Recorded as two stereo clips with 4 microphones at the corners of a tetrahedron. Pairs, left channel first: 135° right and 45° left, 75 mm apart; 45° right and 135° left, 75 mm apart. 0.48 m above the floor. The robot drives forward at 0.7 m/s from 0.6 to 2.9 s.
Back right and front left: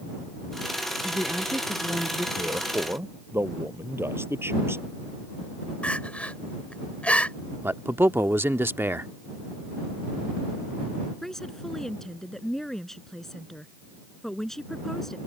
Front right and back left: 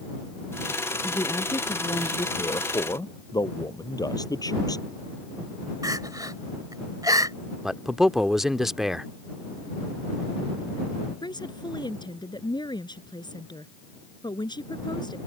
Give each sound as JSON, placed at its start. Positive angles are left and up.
{"t": 1.0, "sound": "a woman speaking", "azimuth_deg": -15}
{"t": 2.4, "sound": "a man speaking", "azimuth_deg": -10}
{"t": 5.8, "sound": "crying", "azimuth_deg": 155}
{"t": 7.6, "sound": "a man speaking", "azimuth_deg": 55}
{"t": 11.2, "sound": "a woman speaking", "azimuth_deg": -50}